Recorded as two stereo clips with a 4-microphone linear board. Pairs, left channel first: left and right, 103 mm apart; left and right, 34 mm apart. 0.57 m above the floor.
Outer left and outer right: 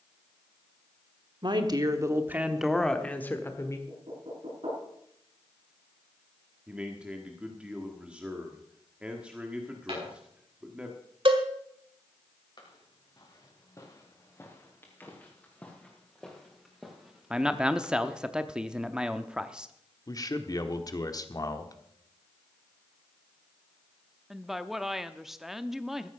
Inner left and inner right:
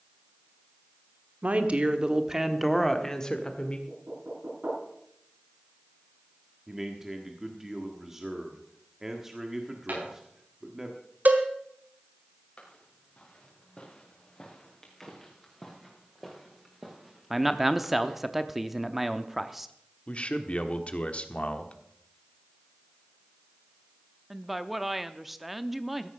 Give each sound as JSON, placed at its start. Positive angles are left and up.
{"t": 1.4, "sound": "a woman speaking", "side_deg": -50, "distance_m": 1.4}
{"t": 3.9, "sound": "knocking", "side_deg": -85, "distance_m": 7.0}
{"t": 6.7, "sound": "a man speaking", "side_deg": -10, "distance_m": 1.4}
{"t": 9.9, "sound": "footsteps", "side_deg": -65, "distance_m": 7.0}
{"t": 11.2, "sound": "a cowbell", "side_deg": -55, "distance_m": 1.5}
{"t": 12.6, "sound": "footsteps", "side_deg": 45, "distance_m": 4.0}
{"t": 17.3, "sound": "a man speaking", "side_deg": -10, "distance_m": 0.6}
{"t": 20.1, "sound": "a man speaking", "side_deg": 35, "distance_m": 1.2}
{"t": 24.3, "sound": "a woman speaking", "side_deg": -5, "distance_m": 0.7}